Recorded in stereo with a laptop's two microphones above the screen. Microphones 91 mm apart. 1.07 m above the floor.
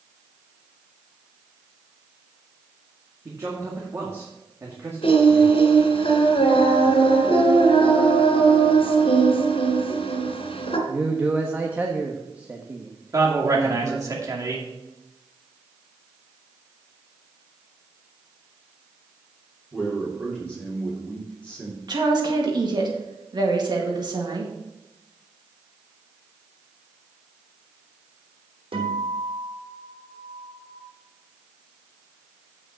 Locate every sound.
3.2 s a man speaking: 30° right (ahead or behind), 2 m
5.0 s singing: 70° left (ahead or behind), 2.5 m
10.9 s a man speaking: 15° right (ahead or behind), 1.1 m
13.1 s a man speaking: 35° right (ahead or behind), 2.5 m
19.7 s a man speaking: 15° right (ahead or behind), 3 m
21.9 s a woman speaking: 50° right (ahead or behind), 1.8 m
28.7 s a guitar: 80° right, 3.5 m